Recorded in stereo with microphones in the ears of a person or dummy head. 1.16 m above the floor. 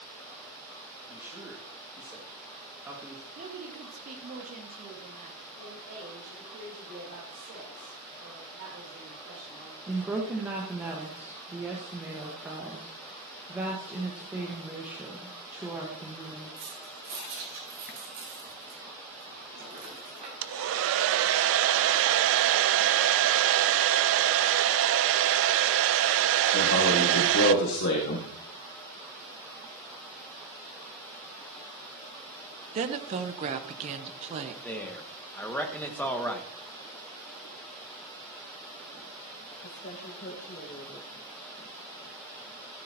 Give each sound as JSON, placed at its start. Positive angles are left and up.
{"t": 1.1, "sound": "a man speaking", "side_deg": -15, "distance_m": 2.0}
{"t": 3.4, "sound": "a woman speaking", "side_deg": -40, "distance_m": 2.0}
{"t": 5.5, "sound": "a woman speaking", "side_deg": -45, "distance_m": 5.5}
{"t": 9.9, "sound": "a woman speaking", "side_deg": -10, "distance_m": 1.3}
{"t": 16.6, "sound": "keys jangling", "side_deg": -45, "distance_m": 6.5}
{"t": 20.4, "sound": "a hair dryer", "side_deg": -60, "distance_m": 0.5}
{"t": 26.5, "sound": "a man speaking", "side_deg": 60, "distance_m": 1.6}
{"t": 32.8, "sound": "a woman speaking", "side_deg": -35, "distance_m": 0.8}
{"t": 34.6, "sound": "a man speaking", "side_deg": 10, "distance_m": 1.7}
{"t": 39.6, "sound": "a woman speaking", "side_deg": 35, "distance_m": 1.6}